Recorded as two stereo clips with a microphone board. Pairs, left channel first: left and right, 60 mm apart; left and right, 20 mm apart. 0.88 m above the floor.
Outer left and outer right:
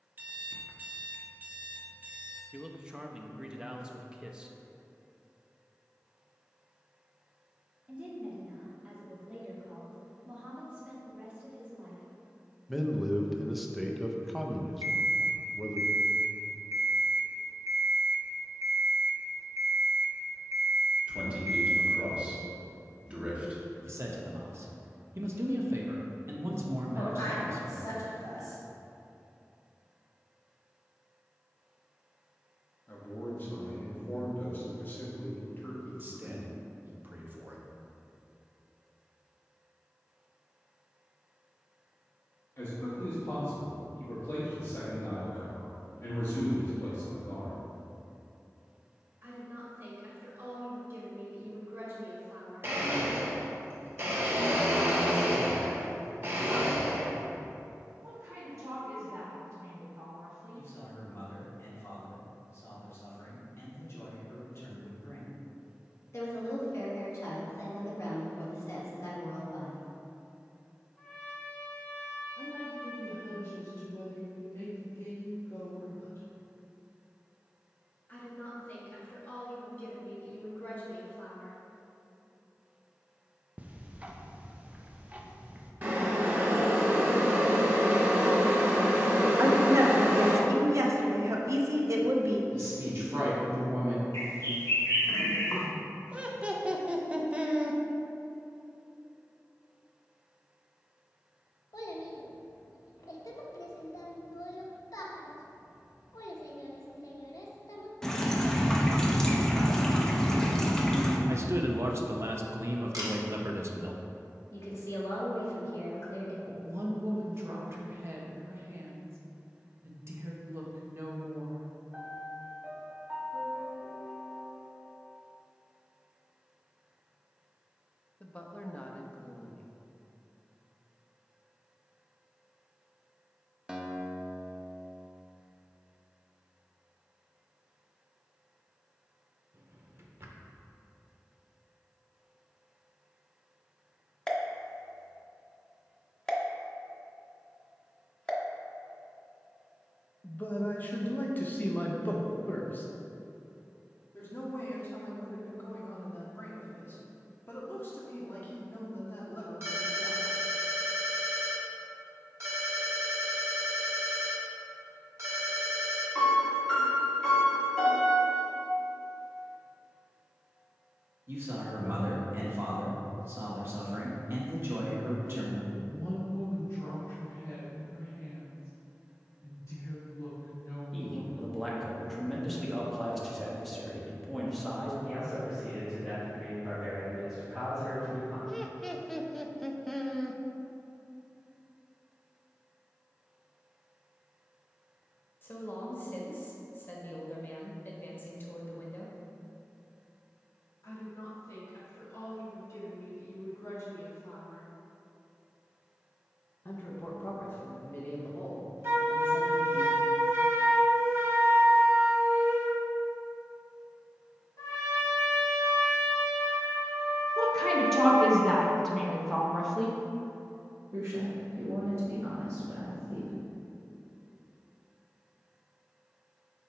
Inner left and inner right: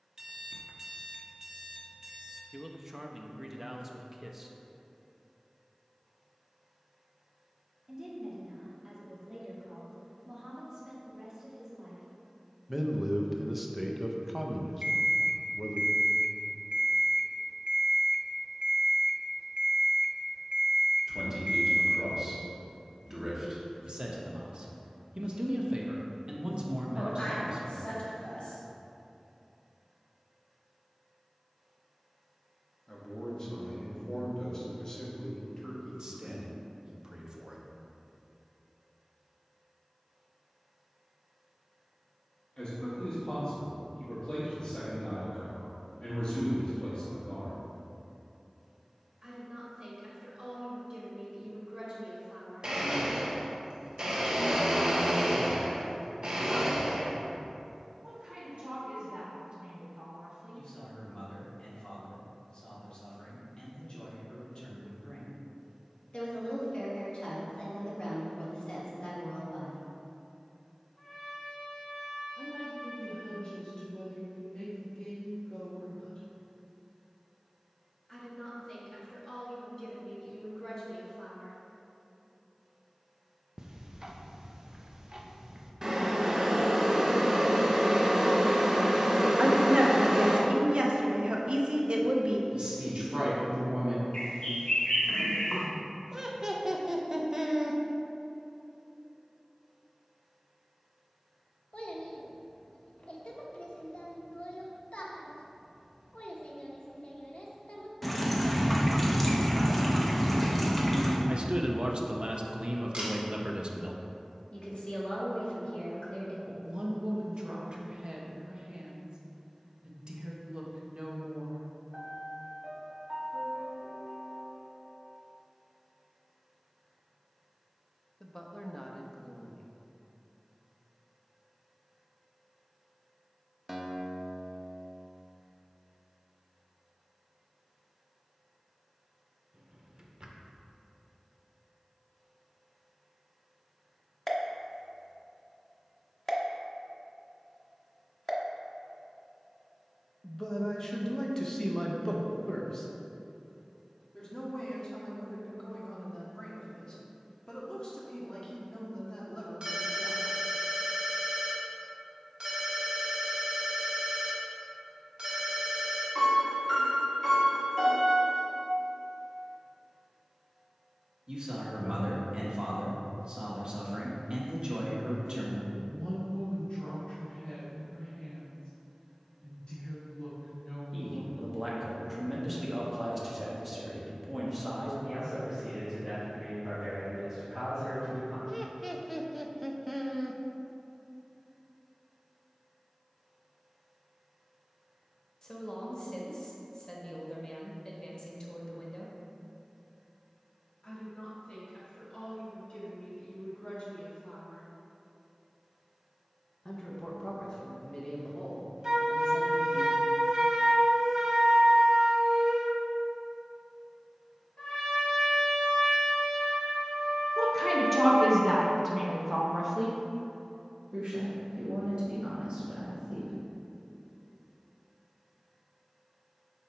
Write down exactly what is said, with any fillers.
He looked charming and greeted Alice with a kiss. And in Medina, as it was later called, Muhammad spent the rest of his life. Men lived in a state of communism, whether twenty-eight across. Drift. He said to the mouse. You must do me a favor, and once more manage oh, the I'm house in for me. Such a fuss. A board sign informed us it was simply Turkey-Stead. He prayed for it. As quickly as possible, he replaced the second dial cover and resumed his place on guard. I did not think, after all you have given me, that you would grudge me a flower. What kind of talk is that, Commander Balmarthley? You saw her mother and father, saw their suffering, and the joy her return would bring. There was a little fair-haired child playing on the ground before the steps as I whirled by. I might give you a hunch as to whether it would make the game go or not. I did not think, after all you have given me, that you would grudge me a flower. I could never have guessed, even yesterday, how easy it would be. This speech frightened the woman. Hola, amigos. Estamos presentando a los pájaros. Hola, señores y señoras. Estamos... I stood and watched the last gleam of the white leopardess milk. You could see a long way from here in clear day. But one woman dropped her head in her hands and dared look no more. The butler nodded gloomily. But I should like to see my boat first. There's no way of telling what had been going on in that brain of his, but it looks to me like he'd known that that lever was down. You saw her mother and father, saw their suffering, and the joy her return. But one woman dropped her head in her hands and dared look no he, more. The black coat, tremendously outclassed his adversary in point of size. He also proceeded to deprecate the barbarian as to cause her to be punished. So long since, said the older man, advancing toward the window. I did not think, after all you have given me, that you would grudge me a flower. I'm to report progress from the Committee of the Whole. An assembly to be... What kind of talk is that? Demanded Thal gruffly. Rusha, you wanted to be honest, but I'm a thief.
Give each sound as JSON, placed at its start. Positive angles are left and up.
{"t": 0.2, "sound": "an alarm clock", "side_deg": -30, "distance_m": 0.7}
{"t": 2.5, "sound": "a man speaking", "side_deg": -15, "distance_m": 0.6}
{"t": 7.9, "sound": "a woman speaking", "side_deg": -20, "distance_m": 1.6}
{"t": 12.7, "sound": "a man speaking", "side_deg": 0, "distance_m": 0.5}
{"t": 14.8, "sound": "an alarm clock", "side_deg": -75, "distance_m": 0.7}
{"t": 21.1, "sound": "a man speaking", "side_deg": -20, "distance_m": 1.2}
{"t": 23.9, "sound": "a man speaking", "side_deg": -50, "distance_m": 0.7}
{"t": 26.9, "sound": "a woman speaking", "side_deg": 65, "distance_m": 1.9}
{"t": 32.9, "sound": "a man speaking", "side_deg": 35, "distance_m": 1.3}
{"t": 35.9, "sound": "a man speaking", "side_deg": -35, "distance_m": 0.9}
{"t": 42.6, "sound": "a man speaking", "side_deg": 55, "distance_m": 1.3}
{"t": 49.2, "sound": "a woman speaking", "side_deg": -40, "distance_m": 1.7}
{"t": 52.6, "sound": "a blender", "side_deg": -40, "distance_m": 1.2}
{"t": 58.0, "sound": "a woman speaking", "side_deg": -60, "distance_m": 1.9}
{"t": 60.5, "sound": "a man speaking", "side_deg": 50, "distance_m": 1.7}
{"t": 66.1, "sound": "a woman speaking", "side_deg": 60, "distance_m": 1.6}
{"t": 71.0, "sound": "a trumpet", "side_deg": 20, "distance_m": 1.1}
{"t": 72.4, "sound": "a woman speaking", "side_deg": 55, "distance_m": 0.9}
{"t": 78.1, "sound": "a woman speaking", "side_deg": 30, "distance_m": 2.0}
{"t": 83.6, "sound": "ticking", "side_deg": -25, "distance_m": 0.5}
{"t": 85.8, "sound": "boiling", "side_deg": -35, "distance_m": 1.4}
{"t": 89.4, "sound": "a woman speaking", "side_deg": -55, "distance_m": 0.7}
{"t": 92.5, "sound": "a woman speaking", "side_deg": -55, "distance_m": 1.9}
{"t": 94.1, "sound": "a bird", "side_deg": 60, "distance_m": 1.2}
{"t": 96.1, "sound": "laughter", "side_deg": -20, "distance_m": 0.7}
{"t": 101.7, "sound": "a child speaking", "side_deg": 85, "distance_m": 0.9}
{"t": 108.0, "sound": "dripping", "side_deg": 10, "distance_m": 0.7}
{"t": 111.3, "sound": "a man speaking", "side_deg": -50, "distance_m": 0.6}
{"t": 112.9, "sound": "a camera shutter", "side_deg": -75, "distance_m": 1.5}
{"t": 114.5, "sound": "a woman speaking", "side_deg": 65, "distance_m": 1.8}
{"t": 116.5, "sound": "a woman speaking", "side_deg": -45, "distance_m": 0.9}
{"t": 121.9, "sound": "a piano", "side_deg": -25, "distance_m": 1.4}
{"t": 128.2, "sound": "a woman speaking", "side_deg": 20, "distance_m": 0.6}
{"t": 133.7, "sound": "a guitar", "side_deg": -10, "distance_m": 0.6}
{"t": 139.5, "sound": "a drawer", "side_deg": -45, "distance_m": 0.6}
{"t": 144.3, "sound": "a pop", "side_deg": 15, "distance_m": 0.7}
{"t": 150.2, "sound": "a man speaking", "side_deg": 30, "distance_m": 0.7}
{"t": 154.1, "sound": "a woman speaking", "side_deg": 40, "distance_m": 1.3}
{"t": 159.6, "sound": "a ringtone", "side_deg": -50, "distance_m": 1.9}
{"t": 166.2, "sound": "a piano", "side_deg": 15, "distance_m": 1.6}
{"t": 171.3, "sound": "a man speaking", "side_deg": -45, "distance_m": 1.4}
{"t": 175.7, "sound": "a woman speaking", "side_deg": 70, "distance_m": 2.0}
{"t": 180.9, "sound": "a man speaking", "side_deg": 0, "distance_m": 1.1}
{"t": 185.0, "sound": "a man speaking", "side_deg": -10, "distance_m": 1.4}
{"t": 188.5, "sound": "laughter", "side_deg": 5, "distance_m": 0.6}
{"t": 195.4, "sound": "a woman speaking", "side_deg": 35, "distance_m": 1.1}
{"t": 200.8, "sound": "a woman speaking", "side_deg": 60, "distance_m": 2.0}
{"t": 206.7, "sound": "a man speaking", "side_deg": 40, "distance_m": 0.8}
{"t": 208.8, "sound": "a flute", "side_deg": -40, "distance_m": 0.7}
{"t": 214.6, "sound": "a trumpet", "side_deg": 65, "distance_m": 1.9}
{"t": 217.4, "sound": "a woman speaking", "side_deg": 5, "distance_m": 0.8}
{"t": 220.9, "sound": "a woman speaking", "side_deg": -50, "distance_m": 1.2}